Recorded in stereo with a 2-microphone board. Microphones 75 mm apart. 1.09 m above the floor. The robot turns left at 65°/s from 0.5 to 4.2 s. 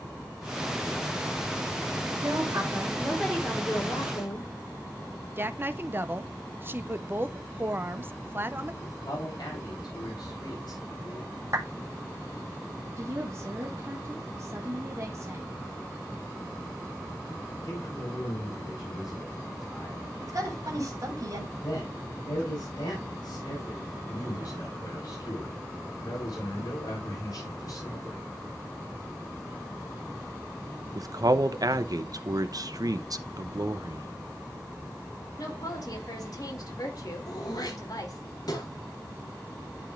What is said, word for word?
No, Papa. Nobody got you a waffle. Jackknifing double. She put both forearms flat on the... Follow Andy towards streets. Did you observe, Captain? Suddenly they sang. Came from the room that you visited at the time. It's got a funny stumpy yet. Then, there was that discovery. The room was not quite obscured. That was under no apprehension of disintegrating. With cobbled agate towards streets of glory. No quality of hers attained to virtue, and not to vice.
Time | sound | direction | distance
2.2 | a woman speaking | 110° right | 3.5 m
5.4 | a woman speaking | 30° right (ahead or behind) | 0.5 m
8.8 | a man speaking | 70° left (ahead or behind) | 3.5 m
11.5 | a clap | 50° right (ahead or behind) | 1.9 m
13.0 | a woman speaking | 40° right (ahead or behind) | 1.4 m
17.6 | a man speaking | 55° left (ahead or behind) | 4 m
20.2 | a woman speaking | 55° right (ahead or behind) | 3 m
21.6 | a man speaking | 80° left | 4 m
24.1 | a man speaking | 65° left (ahead or behind) | 3.5 m
30.9 | a man speaking | 55° right (ahead or behind) | 0.7 m
35.4 | a woman speaking | 60° left (ahead or behind) | 2.5 m
37.3 | throat clearing | 65° left (ahead or behind) | 2.5 m